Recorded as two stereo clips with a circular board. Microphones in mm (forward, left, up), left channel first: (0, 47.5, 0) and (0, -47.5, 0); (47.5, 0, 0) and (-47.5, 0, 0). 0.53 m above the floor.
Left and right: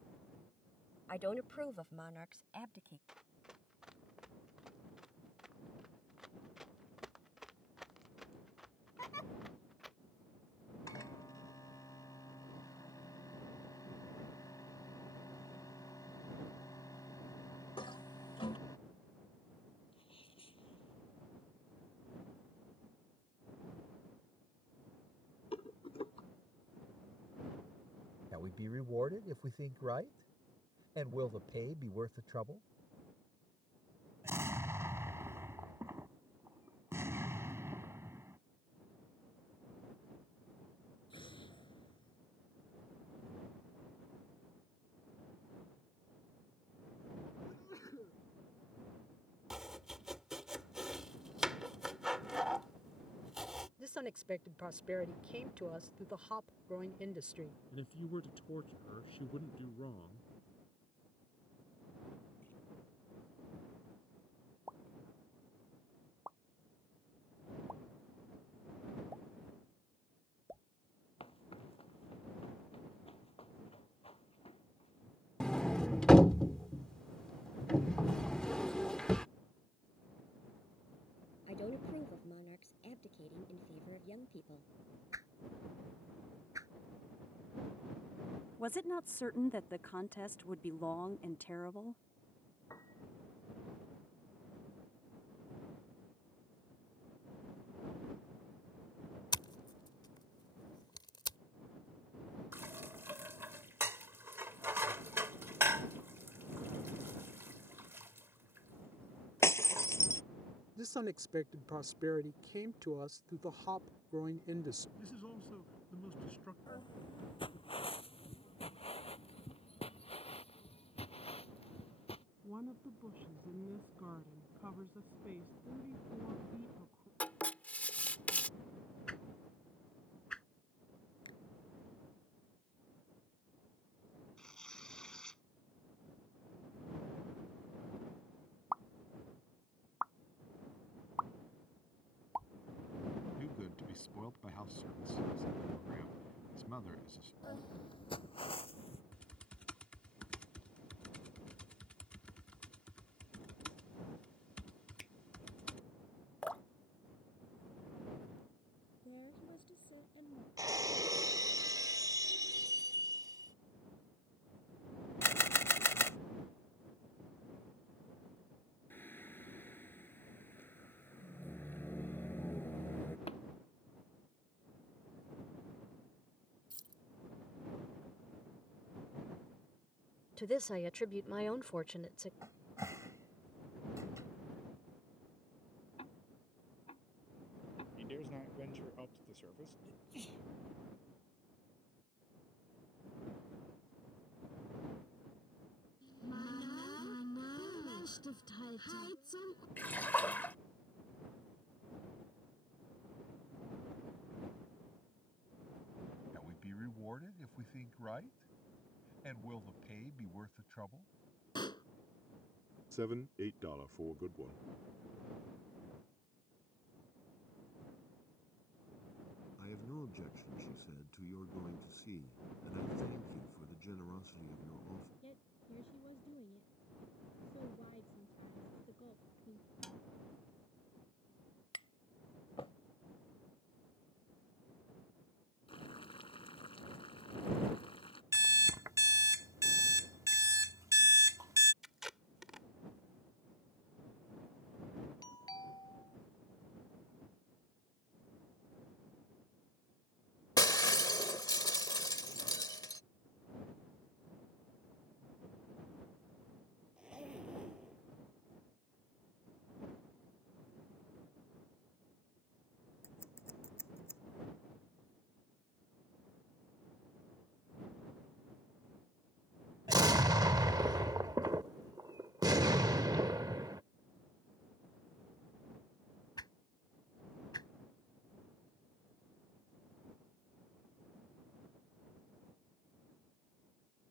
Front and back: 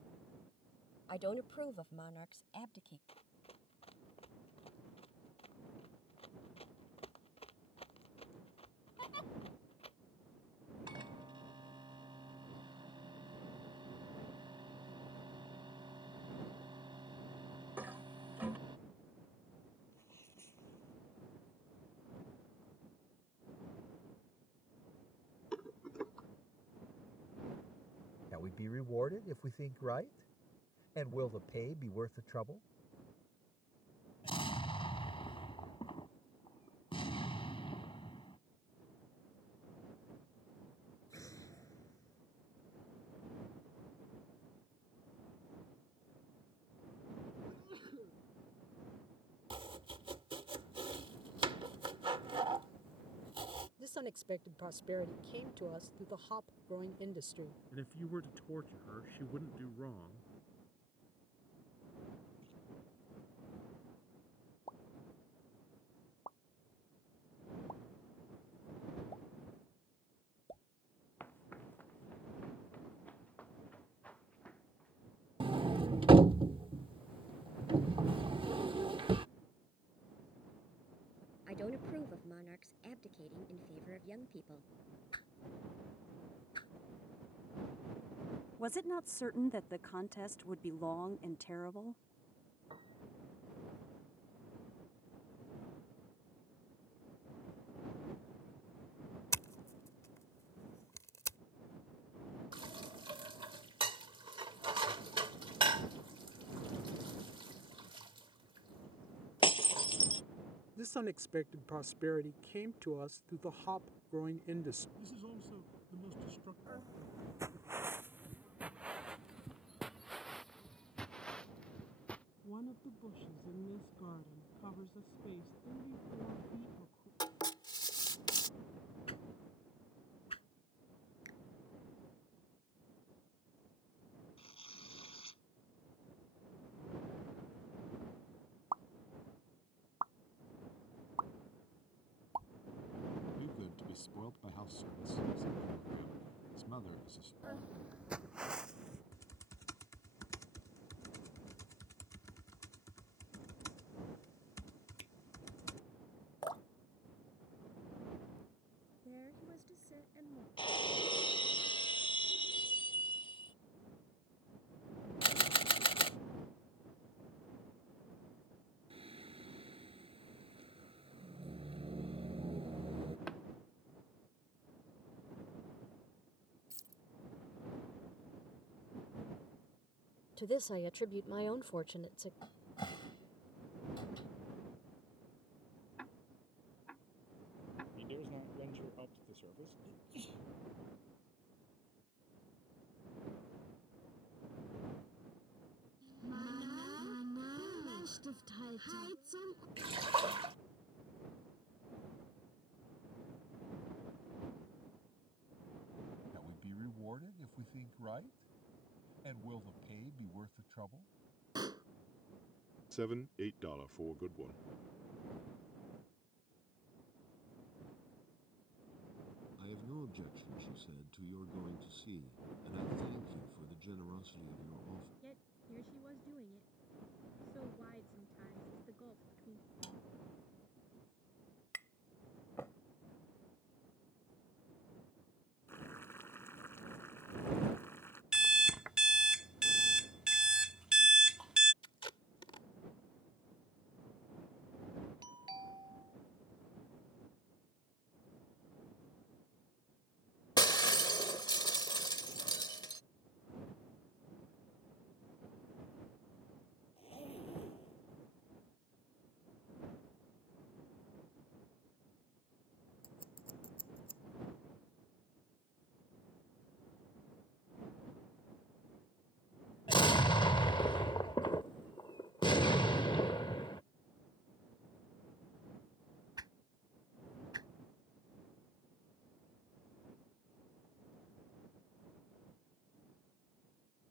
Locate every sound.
1.1 s a woman speaking: 25° left; by 3.0 s 20° right
3.1 s running footsteps: 5° right; by 10.0 s straight ahead
9.0 s a giggle: 30° left
10.9 s a microwave: 145° left
17.8 s a toilet flushing: 110° left
19.9 s a sneeze: 65° left
25.5 s a rattle: 80° left
28.3 s a man speaking: 50° right
34.2 s an explosion: 25° right
41.1 s an explosion: 55° left
47.5 s a sneeze: 145° left
49.5 s chopping: 175° right
53.8 s a woman speaking: 165° right
57.7 s a man speaking: 70° left
62.4 s a splash: 160° left
64.7 s a pop: 20° right
71.2 s footsteps: 70° left; by 75.2 s 80° left
75.4 s a sliding door: 175° left
81.5 s a woman speaking: 95° left
85.1 s a whoosh: 35° right
88.6 s a woman speaking: 40° left
92.7 s a piano: 150° left
99.3 s scissors: 55° left
102.5 s dishes clattering: 155° right
109.4 s breaking glass: 25° left
110.8 s a woman speaking: 125° right
115.0 s a man speaking: 170° left
116.7 s footsteps: 135° left; by 122.2 s 75° left
122.4 s a woman speaking: 15° right
127.2 s writing: 20° left
129.1 s a whoosh: 10° left
131.2 s a finger snap: 130° left
134.4 s tearing paper: 10° left
138.7 s a pop: 165° right
143.4 s a man speaking: 15° left
147.4 s footsteps: 110° left; by 149.0 s 95° left
149.1 s typing on a keyboard: 20° left
155.0 s a finger snap: straight ahead
156.4 s dripping: 15° left
159.1 s a woman speaking: 125° left
160.6 s breaking glass: 35° right
165.2 s a camera shutter: 25° left
168.9 s singing: 160° left
173.3 s tapping: 85° left
176.7 s keys jangling: 130° right
180.4 s a woman speaking: 10° left
182.4 s a cupboard door: 30° right
186.0 s ticking: 80° left
188.0 s a man speaking: straight behind
189.8 s a sneeze: straight behind
196.0 s a cupboard door: 135° left
199.8 s a splash: 160° left
206.3 s a man speaking: 170° left
211.6 s a pop: 135° left
212.9 s a man speaking: 105° right
219.6 s a man speaking: 150° left
225.2 s a woman speaking: 90° left
229.8 s a snare drum: 5° left
231.7 s tapping: 65° left
235.7 s boiling: 65° left
238.3 s an alarm clock: 105° right
241.8 s tape being pulled: 5° right
245.2 s a doorbell: 140° left
250.6 s breaking glass: 40° left
257.0 s a zipper: 10° right
263.0 s scissors: 25° left
269.9 s an explosion: 40° right
276.4 s a whoosh: 135° left